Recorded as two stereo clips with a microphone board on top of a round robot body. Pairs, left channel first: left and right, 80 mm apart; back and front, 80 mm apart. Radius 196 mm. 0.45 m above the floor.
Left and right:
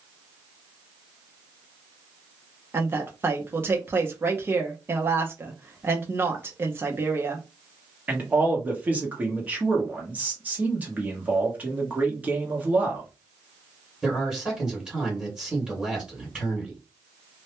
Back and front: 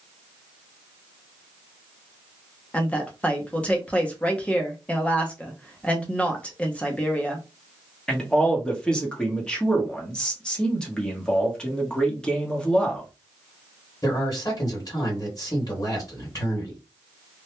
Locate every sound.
2.7 s a woman speaking: 120° right, 0.8 m
8.1 s a man speaking: 120° right, 1.2 m
14.0 s a man speaking: 170° right, 2.0 m